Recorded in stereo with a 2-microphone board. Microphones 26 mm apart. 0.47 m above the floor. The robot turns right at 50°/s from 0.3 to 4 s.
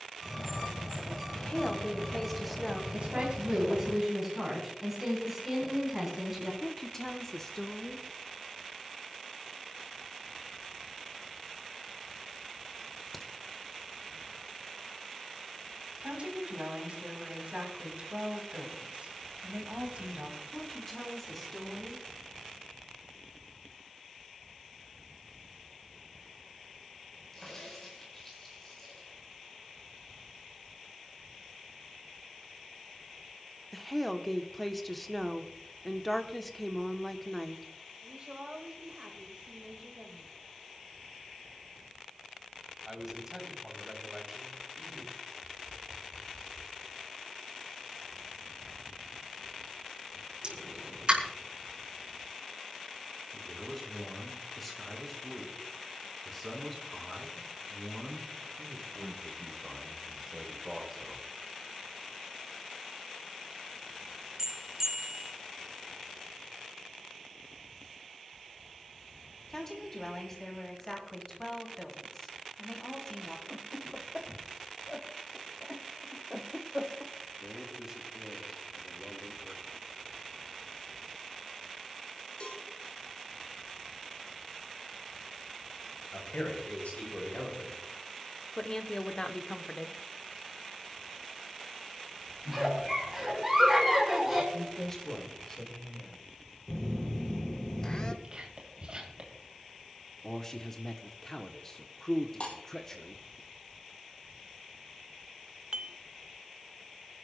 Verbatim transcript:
Kale can be placed to snow and strikes blue when solution is harsh and stains the skin and intestines red. Won't you tell us a story? Counting the dwellings, there were exactly twelve buildings, and they all seemed off. Won't you tell us a story? The hail gave place to snow, and darkness came on like night. We shall always be happy to see Major Bentley. I was intent upon the recollection, indeed. The air was warm, the sky was blue. The sun was high, warm. He was blinked a few times and said he thought so. Counting the dwellings, there were exactly twelve buildings, and they all seemed awful. Don't disappoint the London earthquake. A parrot ate a steep-loaded elephant. But Anthea would not be comforted. You guessed right, seven a m Or she has met with cowardice, cruelty, and treachery.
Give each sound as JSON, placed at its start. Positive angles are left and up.
{"t": 1.3, "sound": "a woman speaking", "azimuth_deg": 130, "distance_m": 3.0}
{"t": 2.9, "sound": "a woman speaking", "azimuth_deg": -60, "distance_m": 8.0}
{"t": 6.6, "sound": "a woman speaking", "side_deg": 15, "distance_m": 1.0}
{"t": 13.1, "sound": "a crack", "side_deg": 10, "distance_m": 1.4}
{"t": 16.0, "sound": "a woman speaking", "side_deg": -55, "distance_m": 3.5}
{"t": 20.5, "sound": "a woman speaking", "side_deg": 10, "distance_m": 5.0}
{"t": 27.3, "sound": "a crack", "side_deg": 20, "distance_m": 7.5}
{"t": 33.7, "sound": "a woman speaking", "side_deg": 5, "distance_m": 0.9}
{"t": 38.0, "sound": "a woman speaking", "side_deg": -50, "distance_m": 1.9}
{"t": 42.9, "sound": "a man speaking", "side_deg": -15, "distance_m": 3.0}
{"t": 45.4, "sound": "tapping", "side_deg": 15, "distance_m": 8.5}
{"t": 50.4, "sound": "a pop", "side_deg": -45, "distance_m": 3.5}
{"t": 53.3, "sound": "a man speaking", "side_deg": 10, "distance_m": 4.5}
{"t": 58.6, "sound": "a man speaking", "side_deg": -10, "distance_m": 2.0}
{"t": 64.4, "sound": "a bell", "side_deg": -25, "distance_m": 0.5}
{"t": 69.5, "sound": "a woman speaking", "side_deg": 15, "distance_m": 3.0}
{"t": 73.5, "sound": "laughter", "side_deg": -15, "distance_m": 0.7}
{"t": 77.4, "sound": "a man speaking", "side_deg": -20, "distance_m": 4.0}
{"t": 82.4, "sound": "a cowbell", "side_deg": 50, "distance_m": 3.5}
{"t": 86.1, "sound": "a man speaking", "side_deg": 65, "distance_m": 6.5}
{"t": 88.6, "sound": "a woman speaking", "side_deg": 30, "distance_m": 0.9}
{"t": 92.5, "sound": "a giggle", "side_deg": -15, "distance_m": 4.5}
{"t": 94.5, "sound": "a woman speaking", "side_deg": 20, "distance_m": 2.5}
{"t": 96.7, "sound": "a phone buzzing", "side_deg": 30, "distance_m": 1.1}
{"t": 98.2, "sound": "whispering", "side_deg": -45, "distance_m": 2.0}
{"t": 100.2, "sound": "a man speaking", "side_deg": 20, "distance_m": 0.9}
{"t": 102.4, "sound": "breaking glass", "side_deg": 55, "distance_m": 3.5}
{"t": 105.7, "sound": "dishes clattering", "side_deg": -35, "distance_m": 0.6}